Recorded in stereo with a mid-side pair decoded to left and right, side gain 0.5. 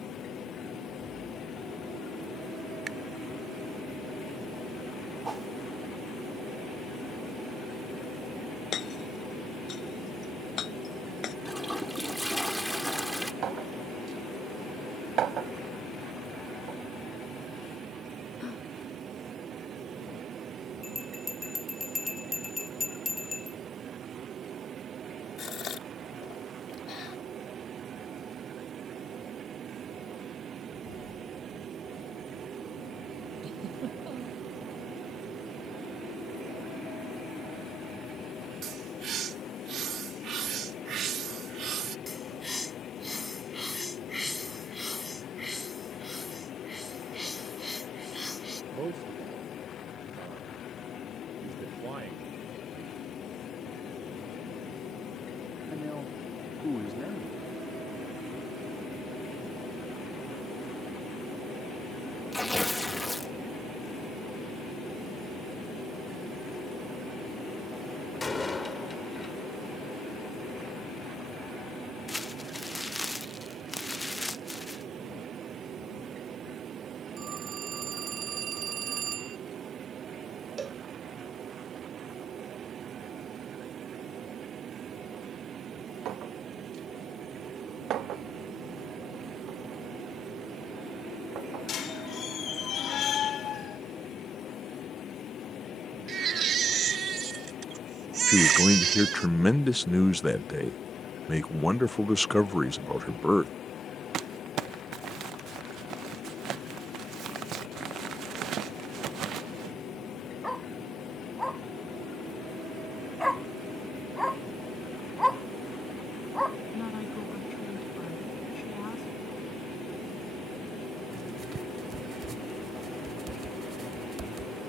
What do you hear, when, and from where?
0.9 s an explosion: 30° right
2.9 s a finger snap: 40° right
5.2 s a whoosh: 25° right
8.7 s hammering: 50° left
11.4 s a toilet flushing: 5° right
13.4 s a clink: 60° right
18.4 s a gasp: 35° left
20.8 s a bell: 15° left
25.4 s a gasp: 50° left
30.7 s an explosion: 65° left
33.4 s a giggle: 55° right
38.6 s a bird: 65° right
42.1 s a bird: 10° left
48.7 s a man speaking: 45° right
55.7 s a man speaking: 15° left
62.3 s tearing paper: 10° left
68.2 s a door slam: 20° left
72.1 s crumpling: 10° left
77.2 s a phone ringing: 55° right
80.6 s a cowbell: 40° right
86.0 s a clink: 65° right
91.7 s a squeak: 55° left
96.1 s a baby crying: 55° right
98.3 s a man speaking: 5° left
104.1 s crumpling: 65° right
110.4 s a dog barking: straight ahead
116.7 s a woman speaking: 30° left
121.1 s writing: 50° right